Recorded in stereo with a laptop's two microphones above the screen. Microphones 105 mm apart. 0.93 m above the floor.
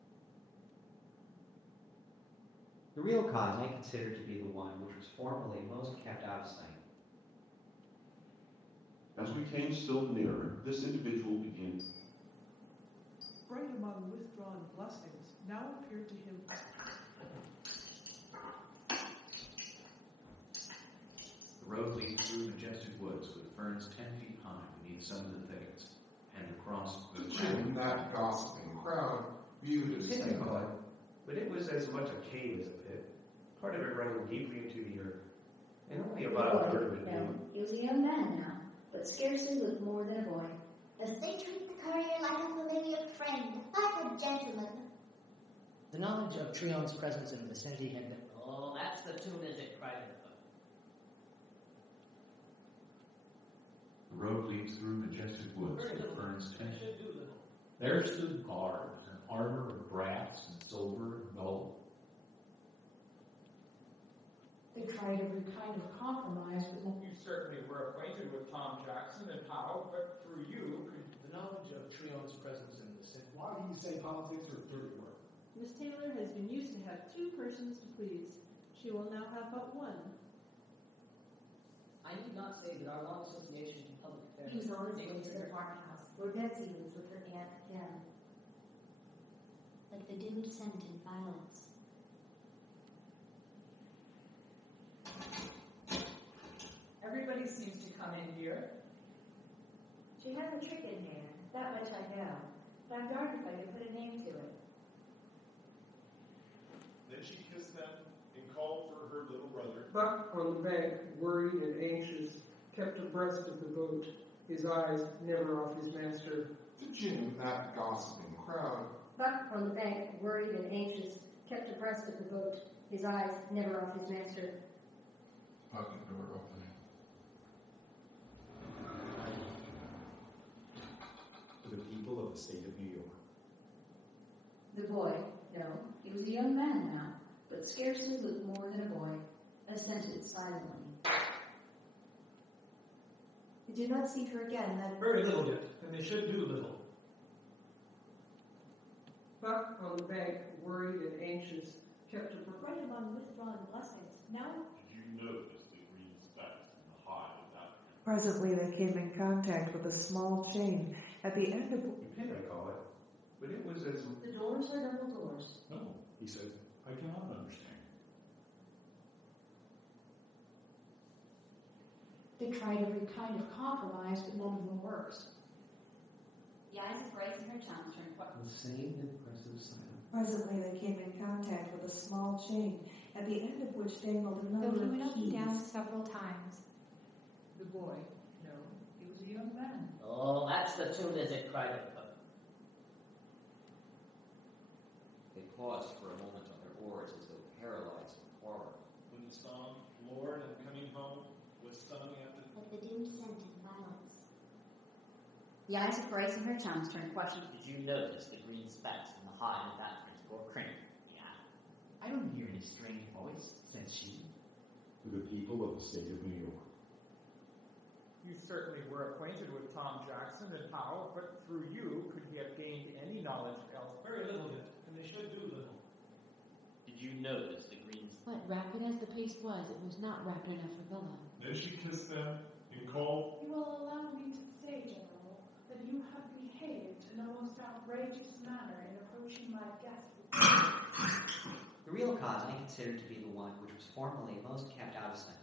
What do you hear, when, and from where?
3.0 s a man speaking: 50° left (ahead or behind), 0.7 m; by 6.8 s 55° right (ahead or behind), 2.5 m
9.2 s a man speaking: 50° right (ahead or behind), 1.9 m
11.8 s a dropped coin: 45° right (ahead or behind), 1.2 m
13.5 s a woman speaking: 5° left (ahead or behind), 0.9 m
16.5 s crushing: 50° right (ahead or behind), 1.6 m
21.6 s a man speaking: 10° right (ahead or behind), 1.0 m
27.1 s a man speaking: 65° right (ahead or behind), 1.9 m
29.9 s a man speaking: 10° right (ahead or behind), 0.8 m
36.3 s a woman speaking: 75° right (ahead or behind), 2 m
41.2 s a woman speaking: 35° right (ahead or behind), 1.0 m
45.9 s a man speaking: 40° right (ahead or behind), 0.5 m
48.3 s a man speaking: 15° left (ahead or behind), 0.9 m
54.1 s a man speaking: 50° right (ahead or behind), 1.9 m
55.8 s a man speaking: 60° right (ahead or behind), 1.4 m
57.8 s a man speaking: 35° right (ahead or behind), 2.0 m
64.7 s a woman speaking: 40° right (ahead or behind), 2 m
67.0 s a woman speaking: 15° left (ahead or behind), 1.2 m
71.2 s a man speaking: 50° left (ahead or behind), 1.0 m
73.3 s a man speaking: 45° right (ahead or behind), 1.9 m
75.5 s a woman speaking: 40° left (ahead or behind), 0.8 m
82.0 s a man speaking: 50° right (ahead or behind), 1.6 m
84.5 s a woman speaking: 70° right (ahead or behind), 1.7 m
89.9 s a woman speaking: 10° left (ahead or behind), 1.0 m
95.0 s keys jangling: 30° left (ahead or behind), 1.4 m
97.0 s a woman speaking: 70° right (ahead or behind), 1.8 m
100.2 s a woman speaking: 60° right (ahead or behind), 1.9 m
107.1 s a man speaking: 15° right (ahead or behind), 1.5 m
109.9 s a woman speaking: 30° right (ahead or behind), 1.4 m
116.8 s a man speaking: 25° right (ahead or behind), 1.3 m
119.2 s a woman speaking: 25° right (ahead or behind), 1.5 m
125.2 s a sliding door: 45° left (ahead or behind), 1.5 m
131.6 s a man speaking: centre (ahead or behind), 1.1 m
134.7 s a woman speaking: 65° right (ahead or behind), 2.0 m
141.0 s a clap: 70° right (ahead or behind), 1.9 m
143.7 s a woman speaking: 35° right (ahead or behind), 2 m
145.0 s a man speaking: 35° right (ahead or behind), 1.4 m
149.4 s a woman speaking: 20° left (ahead or behind), 1.0 m
152.6 s a woman speaking: 75° left (ahead or behind), 0.7 m
154.7 s a man speaking: 65° right (ahead or behind), 1.7 m
158.1 s a woman speaking: 20° right (ahead or behind), 0.6 m
162.0 s a man speaking: 15° left (ahead or behind), 0.9 m
164.2 s a woman speaking: 60° right (ahead or behind), 2.0 m
165.7 s a man speaking: 35° right (ahead or behind), 1.0 m
172.4 s a woman speaking: 10° right (ahead or behind), 1.0 m
176.7 s a woman speaking: 60° right (ahead or behind), 1.3 m
178.3 s a man speaking: 60° left (ahead or behind), 0.7 m
180.1 s a woman speaking: 60° left (ahead or behind), 0.8 m
184.6 s a woman speaking: 5° right (ahead or behind), 0.5 m
187.6 s a woman speaking: 20° right (ahead or behind), 1.1 m
190.0 s a man speaking: 60° right (ahead or behind), 1.4 m
195.3 s a man speaking: 25° right (ahead or behind), 0.6 m
199.1 s a man speaking: 15° left (ahead or behind), 1.5 m
202.6 s a woman speaking: 45° right (ahead or behind), 0.9 m
205.7 s a woman speaking: 35° right (ahead or behind), 0.7 m
207.5 s a man speaking: 35° right (ahead or behind), 0.8 m
212.0 s a man speaking: 45° right (ahead or behind), 0.7 m
215.0 s a man speaking: 55° right (ahead or behind), 1.3 m
218.2 s a woman speaking: 25° right (ahead or behind), 0.6 m
224.0 s a man speaking: 75° right (ahead or behind), 1.7 m
226.9 s a man speaking: 10° right (ahead or behind), 0.9 m
228.3 s a woman speaking: 45° right (ahead or behind), 0.5 m
231.4 s a man speaking: 70° right (ahead or behind), 1.4 m
233.4 s a woman speaking: 25° right (ahead or behind), 1.6 m
240.3 s chewing: 30° right (ahead or behind), 1.9 m
241.9 s a man speaking: centre (ahead or behind), 0.9 m